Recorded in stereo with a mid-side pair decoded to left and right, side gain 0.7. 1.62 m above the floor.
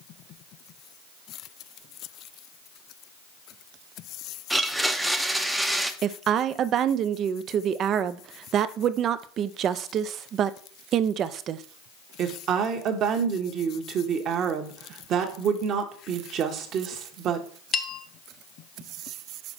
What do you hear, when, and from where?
4.5 s a blender: 5° right, 0.8 m
6.0 s a woman speaking: 45° right, 0.6 m
12.2 s a woman speaking: 50° right, 1.4 m
17.7 s a bell: 30° left, 0.8 m